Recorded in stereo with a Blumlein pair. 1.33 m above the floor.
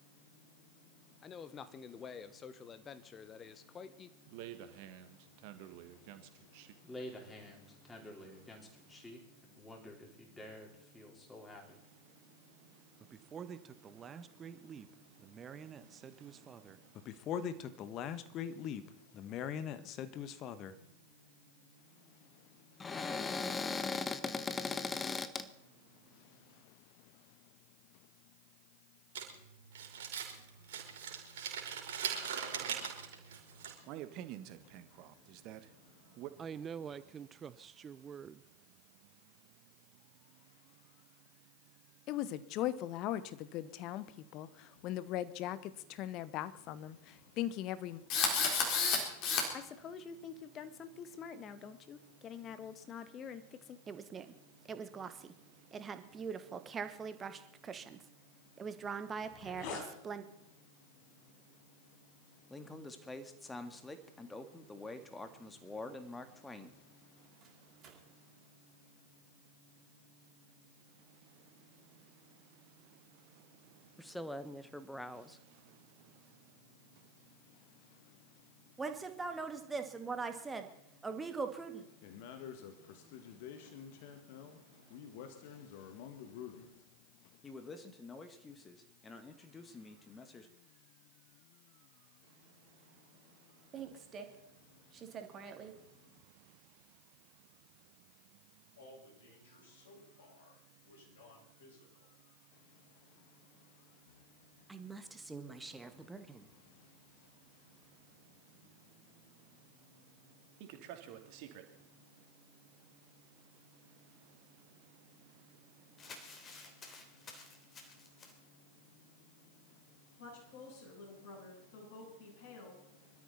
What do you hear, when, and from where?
1.2 s a man speaking: 25° left, 1.3 m
4.3 s a man speaking: 45° right, 1.8 m
6.8 s a man speaking: 10° left, 4 m
13.0 s a man speaking: 20° right, 1.4 m
16.9 s a man speaking: 35° left, 1.3 m
22.8 s a cupboard door: 15° left, 0.8 m
29.1 s crumpling: 60° right, 4.5 m
33.9 s a man speaking: 40° right, 1.4 m
36.4 s a woman speaking: 20° right, 0.6 m
42.1 s a woman speaking: 40° left, 1.0 m
48.1 s a drill: 40° left, 4 m
49.5 s a woman speaking: 30° left, 1.5 m
53.9 s a woman speaking: 20° right, 1.4 m
59.2 s a zipper: 45° left, 3 m
62.5 s a man speaking: 10° left, 1.8 m
67.4 s a microwave: 30° right, 3.5 m
74.0 s a woman speaking: straight ahead, 1.2 m
78.8 s a woman speaking: 10° right, 1.9 m
82.0 s a man speaking: 50° left, 1.8 m
87.4 s a man speaking: 20° left, 1.7 m
93.7 s a woman speaking: 25° right, 2.5 m
98.8 s a man speaking: 65° left, 8 m
104.7 s a woman speaking: 10° right, 1.7 m
110.6 s a man speaking: 45° right, 2.5 m
116.0 s crumpling: 25° left, 3.5 m
120.2 s a woman speaking: 55° left, 9 m